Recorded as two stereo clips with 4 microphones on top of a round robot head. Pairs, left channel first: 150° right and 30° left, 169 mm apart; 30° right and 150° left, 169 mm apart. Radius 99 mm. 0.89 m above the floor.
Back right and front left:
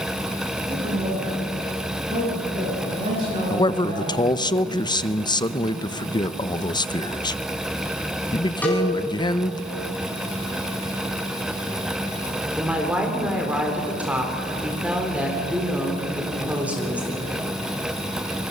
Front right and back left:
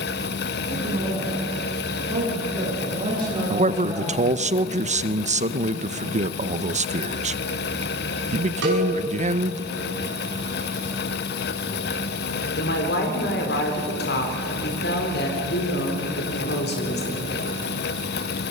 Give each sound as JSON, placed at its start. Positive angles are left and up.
{"t": 0.7, "sound": "a man speaking", "azimuth_deg": 90, "distance_m": 8.5}
{"t": 3.5, "sound": "a man speaking", "azimuth_deg": 160, "distance_m": 0.8}
{"t": 8.6, "sound": "a cowbell", "azimuth_deg": 130, "distance_m": 7.5}
{"t": 12.6, "sound": "a woman speaking", "azimuth_deg": -50, "distance_m": 3.5}